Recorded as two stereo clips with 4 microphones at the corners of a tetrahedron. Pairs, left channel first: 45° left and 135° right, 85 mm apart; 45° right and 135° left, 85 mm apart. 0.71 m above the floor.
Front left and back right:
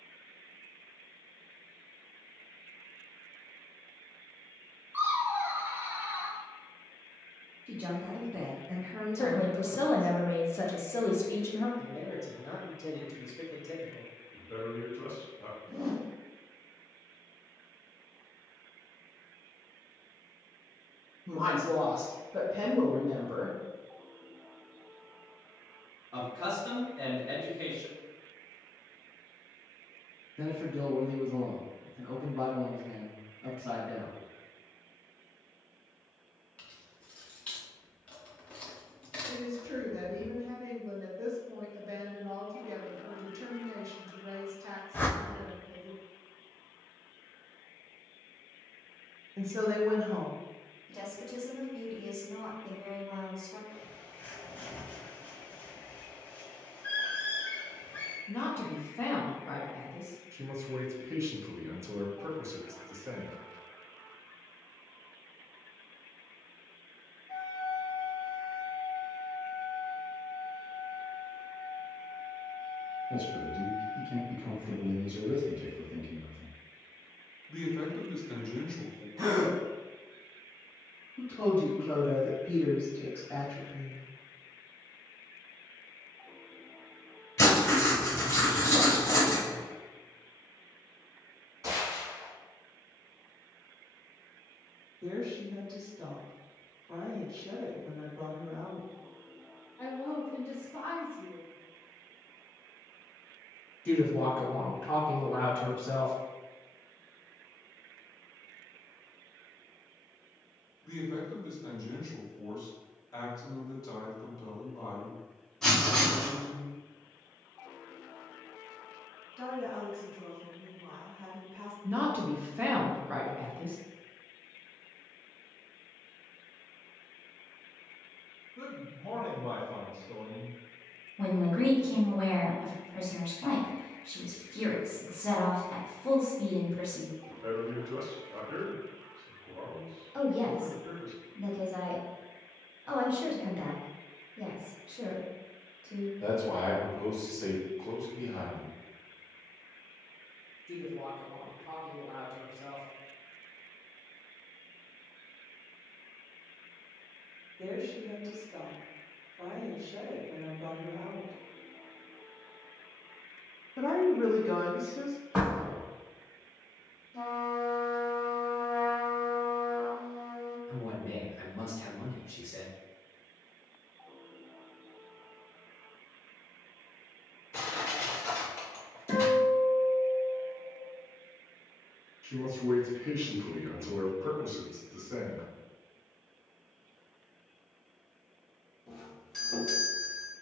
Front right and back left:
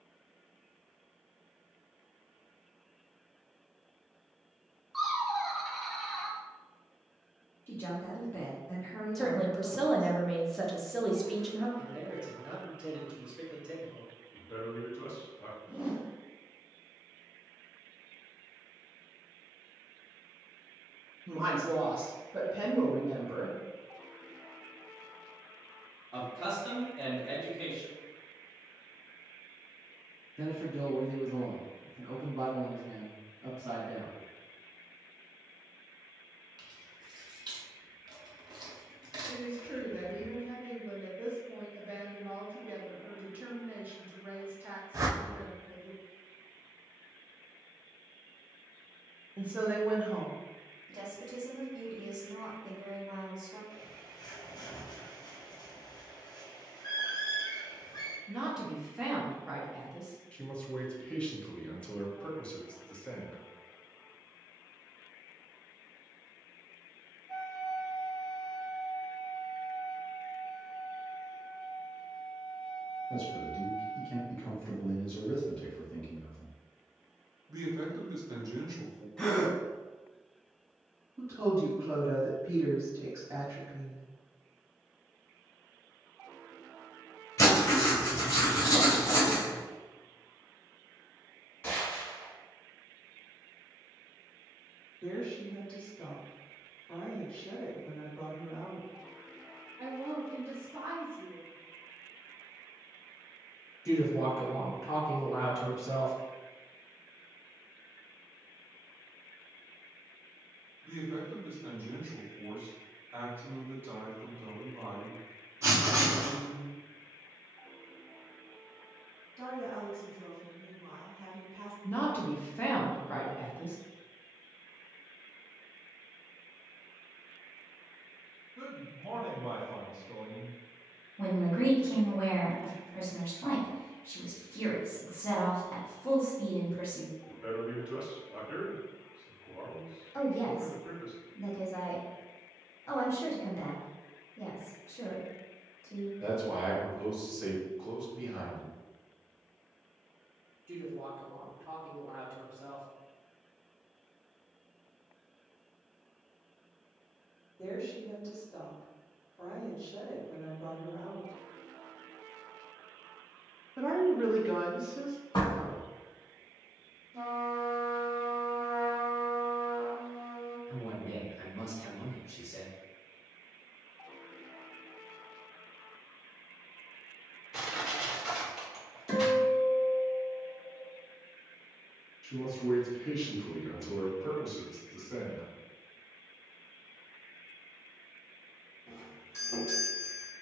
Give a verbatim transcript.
To jump out of bed and hurry to Certainly, open Priscilla doors. never made such a silly speech in her. The narrative not intended to be strictly technical. You better read it to us. Uh, Mine's lost, but Pen will remember. of custom and education. Senator Dilworthy was alone, with an open Bible in his hand, upside down. It is true that even had England at this point abandoned altogether her determination to raise taxes on medical And so they went home. Despotism of beauty is not a very loud swag. Not to be found, cried Athos. She must wait patiently until her perquisites descend. As for the Duke, he can't be comfortable in his arithmetic for thinking nothing. The effect of this tangential force. Who told you, Clodagh, that Peters takes atropine? There she had to stop, for I had shut it when I brought her out. I won't and despise you. Judith walked along, talking aloud to herself. The effect of this tangential force, acting on the diphotoly body, and... Darya Alexandrovna, meanwhile, having passed... Not to be found, cried Athos. Good morning, my fine Stolian. When Lagree became aware of her prisoner's flight, she was furious and set off at full speed in pursuit. You better leave it to us. Uh, here, some quarrels. Oh, yes. For good purpose. That is, I... Oh, I'm sure to come back. Yes, sure. To... That's why I propose to stay close behind. Judith walked along, talking aloud to herself. There she had to stop, for I had shut it when I brought her out. But are you really going, sis? Come what may, I must have money, she said. She must wait patiently until her perquisites descend.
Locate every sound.
4.9 s laughter: 135° right, 0.6 m
7.7 s a woman speaking: 80° right, 0.6 m
9.2 s a woman speaking: 45° left, 0.6 m
11.8 s a man speaking: 65° left, 0.8 m
14.3 s a man speaking: 5° right, 0.8 m
15.7 s a whoosh: 155° right, 0.9 m
21.3 s a woman speaking: straight behind, 0.8 m
26.1 s a man speaking: 120° right, 1.2 m
30.4 s a man speaking: 160° left, 1.8 m
36.6 s keys jangling: 120° left, 0.7 m
39.3 s a woman speaking: 165° right, 0.6 m
44.9 s a whoosh: 105° left, 0.6 m
49.4 s a woman speaking: 165° right, 0.6 m
50.9 s a woman speaking: 130° left, 1.2 m
53.7 s a bird: 20° right, 0.6 m
58.3 s a woman speaking: 60° left, 0.9 m
60.3 s a man speaking: 110° right, 0.6 m
67.3 s a flute: 40° left, 0.7 m
73.1 s a man speaking: 100° right, 0.9 m
77.5 s a man speaking: 125° left, 0.7 m
79.2 s a gasp: 125° right, 0.8 m
81.2 s a woman speaking: 100° left, 1.4 m
87.4 s writing: 5° right, 1.3 m
91.6 s a gunshot: 100° right, 1.7 m
95.0 s a woman speaking: 115° right, 1.6 m
99.8 s a woman speaking: 95° left, 0.7 m
103.8 s a woman speaking: 25° right, 1.7 m
110.8 s a man speaking: 75° left, 1.3 m
115.6 s writing: 130° left, 1.0 m
119.4 s a woman speaking: 155° left, 1.6 m
121.8 s a woman speaking: 85° right, 0.6 m
128.6 s a man speaking: 75° left, 1.0 m
131.2 s a woman speaking: straight ahead, 1.1 m
137.2 s a man speaking: 155° right, 0.9 m
140.1 s a woman speaking: 70° right, 0.9 m
146.2 s a man speaking: 60° left, 1.6 m
150.7 s a woman speaking: 75° left, 1.0 m
157.6 s a woman speaking: 90° right, 1.4 m
163.8 s a woman speaking: 60° left, 0.7 m
165.3 s a door slam: 55° right, 1.1 m
167.1 s a trumpet: 85° left, 0.6 m
170.7 s a man speaking: 5° right, 1.7 m
177.5 s crushing: 55° left, 1.1 m
179.1 s a guitar: 120° right, 1.1 m
182.2 s a man speaking: 135° right, 1.2 m
188.9 s a doorbell: 35° right, 1.1 m